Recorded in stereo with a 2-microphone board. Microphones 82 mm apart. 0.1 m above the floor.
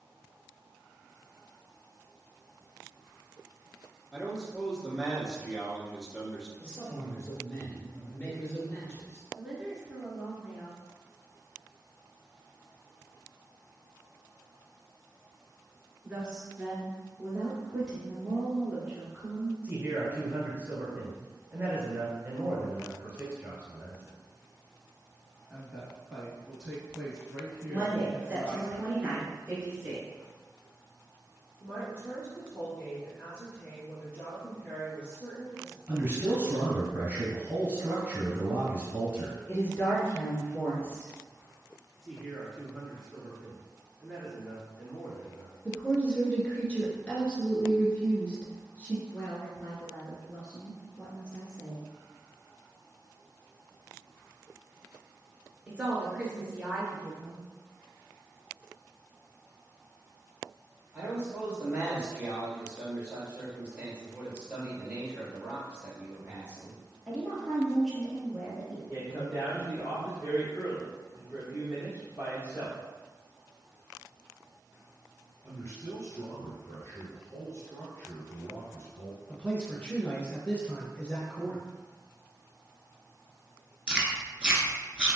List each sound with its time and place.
4.1 s a man speaking: 5° right (ahead or behind), 1.2 m
6.6 s a man speaking: 20° left (ahead or behind), 1.8 m
9.3 s a woman speaking: 10° right (ahead or behind), 1.1 m
16.0 s a woman speaking: 10° right (ahead or behind), 1.6 m
19.6 s a man speaking: 25° right (ahead or behind), 1.4 m
25.5 s a woman speaking: 10° left (ahead or behind), 1.3 m
27.7 s a woman speaking: 25° right (ahead or behind), 1.4 m
31.6 s a woman speaking: 20° left (ahead or behind), 1.9 m
35.9 s a man speaking: 25° right (ahead or behind), 1.6 m
39.5 s a woman speaking: 30° left (ahead or behind), 1.7 m
42.0 s a man speaking: 10° right (ahead or behind), 1.1 m
45.6 s a woman speaking: 20° left (ahead or behind), 1.2 m
49.1 s a woman speaking: 25° left (ahead or behind), 1.8 m
55.7 s a woman speaking: 20° right (ahead or behind), 1.1 m
60.9 s a man speaking: 20° right (ahead or behind), 1.7 m
67.1 s a woman speaking: 5° left (ahead or behind), 1.7 m
68.9 s a man speaking: 20° left (ahead or behind), 1.9 m
75.4 s a man speaking: 40° left (ahead or behind), 1.6 m
79.3 s a man speaking: 20° left (ahead or behind), 1.1 m
83.9 s chewing: 15° right (ahead or behind), 0.7 m